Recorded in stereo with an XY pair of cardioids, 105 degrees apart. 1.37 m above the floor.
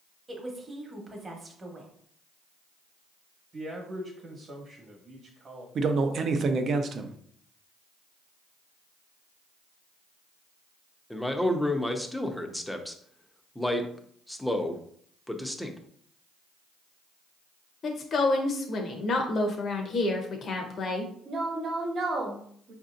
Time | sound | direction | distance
0.3 | a woman speaking | 25° right | 1.1 m
3.5 | a man speaking | 35° right | 1.2 m
5.8 | a man speaking | 50° right | 0.6 m
11.1 | a man speaking | 5° left | 0.6 m
17.8 | a woman speaking | 45° left | 0.7 m
21.2 | a woman speaking | 50° right | 1.1 m